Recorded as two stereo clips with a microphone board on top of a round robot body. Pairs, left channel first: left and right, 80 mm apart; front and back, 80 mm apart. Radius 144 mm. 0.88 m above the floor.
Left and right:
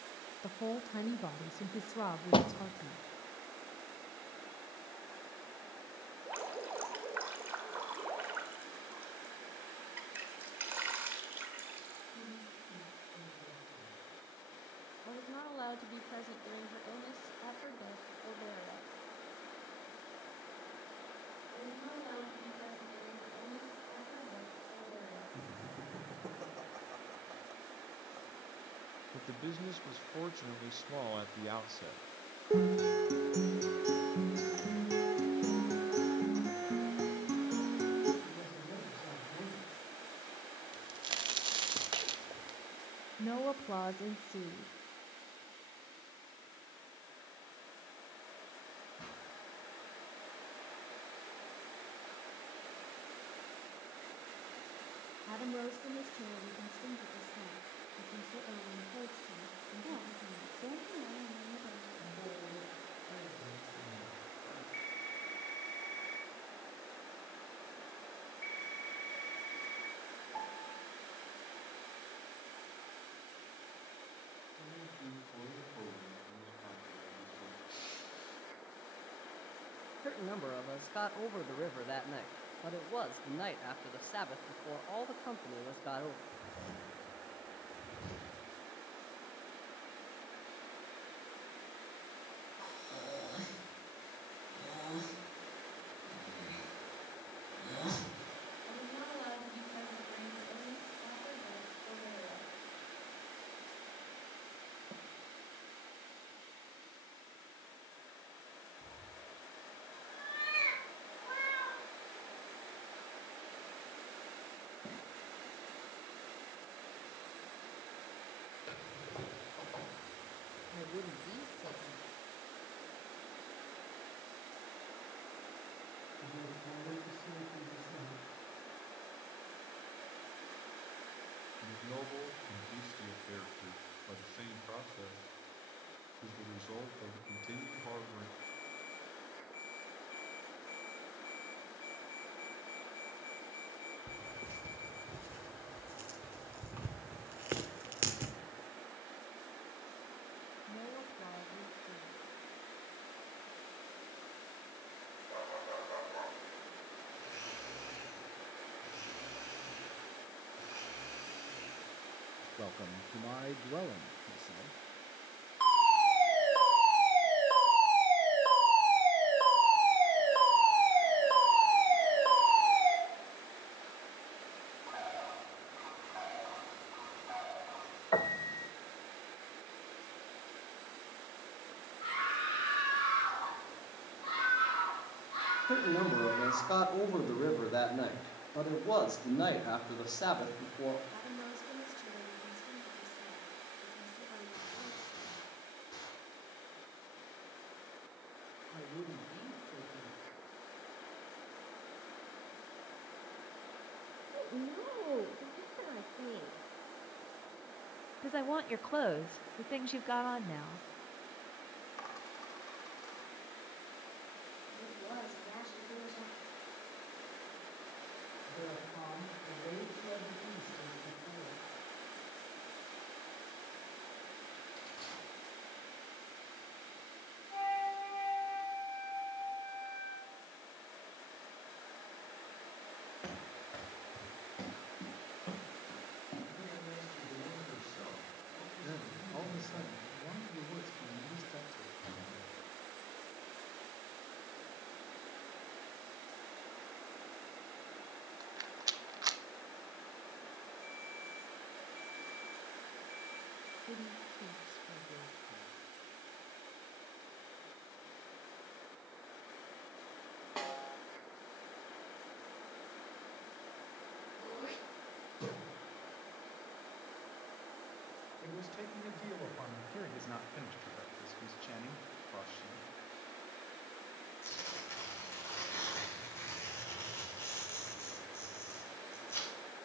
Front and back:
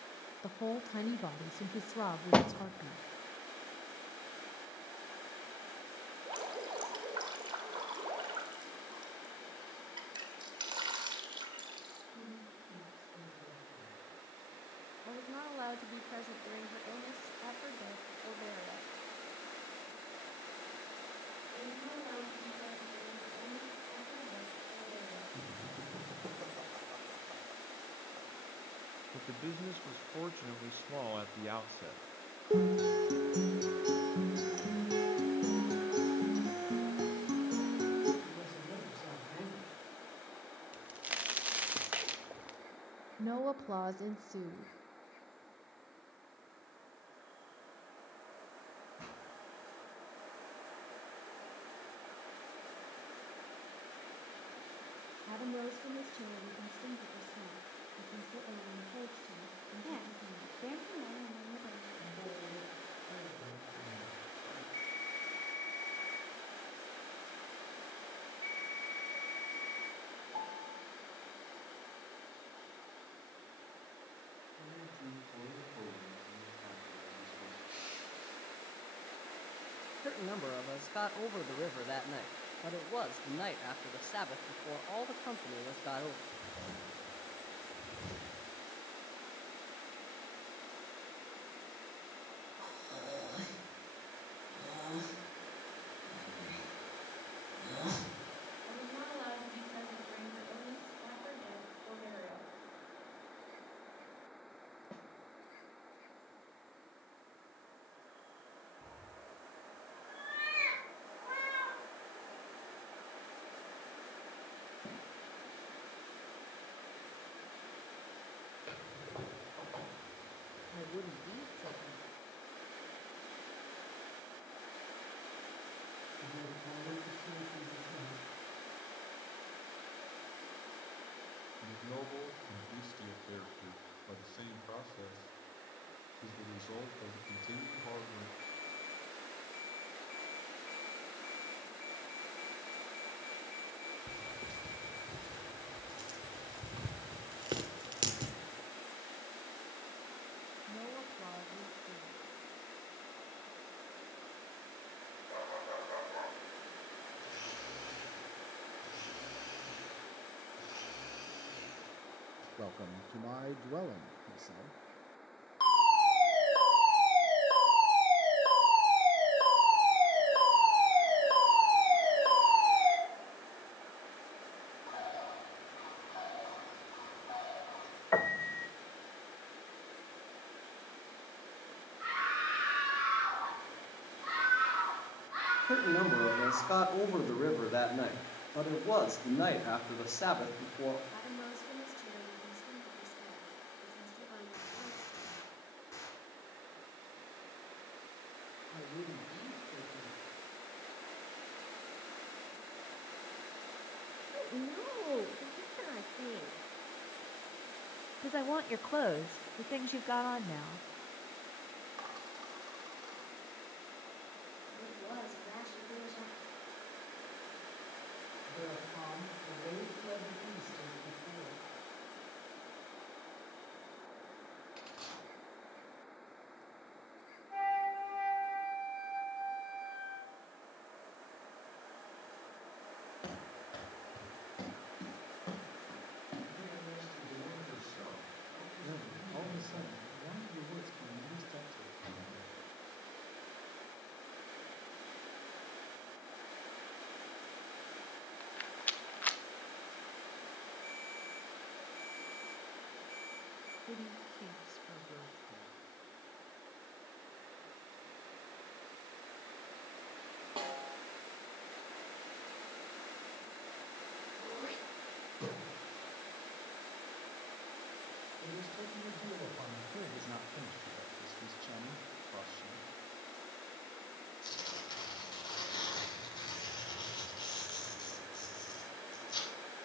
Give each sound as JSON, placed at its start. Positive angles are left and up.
{"t": 0.4, "sound": "a woman speaking", "azimuth_deg": 45, "distance_m": 0.6}
{"t": 2.3, "sound": "a door slam", "azimuth_deg": 75, "distance_m": 0.5}
{"t": 6.3, "sound": "dripping", "azimuth_deg": -160, "distance_m": 1.8}
{"t": 12.1, "sound": "a woman speaking", "azimuth_deg": 155, "distance_m": 5.0}
{"t": 15.1, "sound": "a woman speaking", "azimuth_deg": 130, "distance_m": 1.0}
{"t": 21.5, "sound": "a woman speaking", "azimuth_deg": 125, "distance_m": 3.5}
{"t": 25.3, "sound": "laughter", "azimuth_deg": -140, "distance_m": 1.7}
{"t": 29.1, "sound": "a man speaking", "azimuth_deg": -120, "distance_m": 0.6}
{"t": 32.5, "sound": "a guitar", "azimuth_deg": -145, "distance_m": 0.8}
{"t": 38.2, "sound": "a man speaking", "azimuth_deg": 85, "distance_m": 5.0}
{"t": 40.7, "sound": "a crack", "azimuth_deg": -105, "distance_m": 0.8}
{"t": 43.2, "sound": "a woman speaking", "azimuth_deg": 145, "distance_m": 0.8}
{"t": 49.0, "sound": "a pop", "azimuth_deg": 120, "distance_m": 6.0}
{"t": 55.3, "sound": "a woman speaking", "azimuth_deg": -165, "distance_m": 1.1}
{"t": 59.8, "sound": "a woman speaking", "azimuth_deg": -100, "distance_m": 1.8}
{"t": 62.0, "sound": "a man speaking", "azimuth_deg": 55, "distance_m": 5.0}
{"t": 64.7, "sound": "a phone ringing", "azimuth_deg": 140, "distance_m": 8.0}
{"t": 70.3, "sound": "a piano", "azimuth_deg": -175, "distance_m": 1.0}
{"t": 74.6, "sound": "a man speaking", "azimuth_deg": 155, "distance_m": 2.5}
{"t": 77.7, "sound": "crushing", "azimuth_deg": 105, "distance_m": 4.5}
{"t": 80.0, "sound": "a man speaking", "azimuth_deg": 50, "distance_m": 0.7}
{"t": 86.3, "sound": "a zipper", "azimuth_deg": 80, "distance_m": 3.0}
{"t": 92.6, "sound": "breathing", "azimuth_deg": 125, "distance_m": 6.5}
{"t": 98.7, "sound": "a woman speaking", "azimuth_deg": 110, "distance_m": 5.0}
{"t": 104.9, "sound": "a snare drum", "azimuth_deg": -85, "distance_m": 1.5}
{"t": 108.8, "sound": "a cat meowing", "azimuth_deg": 115, "distance_m": 5.0}
{"t": 114.8, "sound": "a snare drum", "azimuth_deg": 10, "distance_m": 3.5}
{"t": 118.7, "sound": "a toilet flushing", "azimuth_deg": 115, "distance_m": 6.0}
{"t": 120.7, "sound": "a woman speaking", "azimuth_deg": -55, "distance_m": 1.3}
{"t": 126.2, "sound": "a woman speaking", "azimuth_deg": 105, "distance_m": 8.0}
{"t": 131.6, "sound": "a man speaking", "azimuth_deg": -15, "distance_m": 1.9}
{"t": 137.3, "sound": "a ringtone", "azimuth_deg": 90, "distance_m": 7.0}
{"t": 144.1, "sound": "tearing paper", "azimuth_deg": -155, "distance_m": 0.7}
{"t": 150.7, "sound": "a woman speaking", "azimuth_deg": 105, "distance_m": 1.3}
{"t": 155.3, "sound": "a dog barking", "azimuth_deg": 50, "distance_m": 3.5}
{"t": 157.2, "sound": "a blender", "azimuth_deg": 35, "distance_m": 3.5}
{"t": 162.6, "sound": "a man speaking", "azimuth_deg": -170, "distance_m": 0.6}
{"t": 165.6, "sound": "a fire alarm", "azimuth_deg": 20, "distance_m": 5.5}
{"t": 174.9, "sound": "a bird", "azimuth_deg": -10, "distance_m": 1.1}
{"t": 178.1, "sound": "a piano", "azimuth_deg": 55, "distance_m": 1.2}
{"t": 182.0, "sound": "a scream", "azimuth_deg": 95, "distance_m": 5.0}
{"t": 185.7, "sound": "a man speaking", "azimuth_deg": 55, "distance_m": 1.9}
{"t": 191.1, "sound": "a woman speaking", "azimuth_deg": -55, "distance_m": 2.5}
{"t": 194.5, "sound": "a gunshot", "azimuth_deg": 50, "distance_m": 2.0}
{"t": 198.7, "sound": "a woman speaking", "azimuth_deg": 25, "distance_m": 2.0}
{"t": 204.3, "sound": "a woman speaking", "azimuth_deg": -105, "distance_m": 1.3}
{"t": 208.2, "sound": "a woman speaking", "azimuth_deg": 30, "distance_m": 0.6}
{"t": 212.0, "sound": "a dropped coin", "azimuth_deg": 140, "distance_m": 2.0}
{"t": 214.7, "sound": "a woman speaking", "azimuth_deg": 50, "distance_m": 3.0}
{"t": 218.5, "sound": "a woman speaking", "azimuth_deg": 100, "distance_m": 5.0}
{"t": 224.8, "sound": "a crack", "azimuth_deg": 100, "distance_m": 9.5}
{"t": 227.5, "sound": "a flute", "azimuth_deg": 100, "distance_m": 4.5}
{"t": 233.2, "sound": "running footsteps", "azimuth_deg": 25, "distance_m": 4.5}
{"t": 236.5, "sound": "a man speaking", "azimuth_deg": 135, "distance_m": 6.0}
{"t": 238.8, "sound": "a man speaking", "azimuth_deg": 170, "distance_m": 1.8}
{"t": 242.0, "sound": "a cupboard door", "azimuth_deg": 110, "distance_m": 9.0}
{"t": 248.4, "sound": "a rattle", "azimuth_deg": -65, "distance_m": 1.0}
{"t": 250.8, "sound": "a ringtone", "azimuth_deg": 90, "distance_m": 9.0}
{"t": 253.9, "sound": "a woman speaking", "azimuth_deg": -85, "distance_m": 1.1}
{"t": 260.6, "sound": "a snare drum", "azimuth_deg": 175, "distance_m": 1.7}
{"t": 264.4, "sound": "throat clearing", "azimuth_deg": 105, "distance_m": 8.0}
{"t": 268.4, "sound": "a man speaking", "azimuth_deg": 180, "distance_m": 2.5}
{"t": 269.9, "sound": "a man speaking", "azimuth_deg": 165, "distance_m": 1.7}
{"t": 274.4, "sound": "tearing paper", "azimuth_deg": 30, "distance_m": 2.5}